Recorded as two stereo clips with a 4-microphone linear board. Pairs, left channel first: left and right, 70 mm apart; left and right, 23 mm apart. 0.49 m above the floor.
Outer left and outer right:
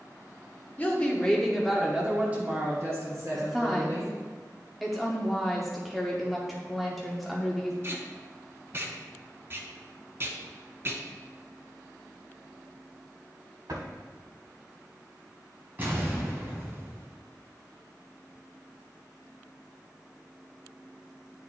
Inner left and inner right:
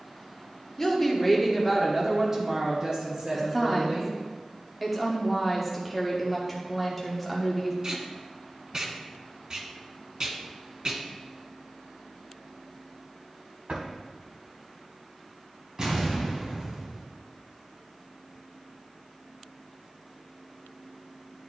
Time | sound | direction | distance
0.8 | a woman speaking | 25° left (ahead or behind) | 1.1 m
3.3 | a woman speaking | centre (ahead or behind) | 0.7 m
7.8 | tape being pulled | 40° right (ahead or behind) | 0.9 m
13.7 | a drawer | 70° right (ahead or behind) | 1.2 m
15.8 | an explosion | 30° right (ahead or behind) | 1.7 m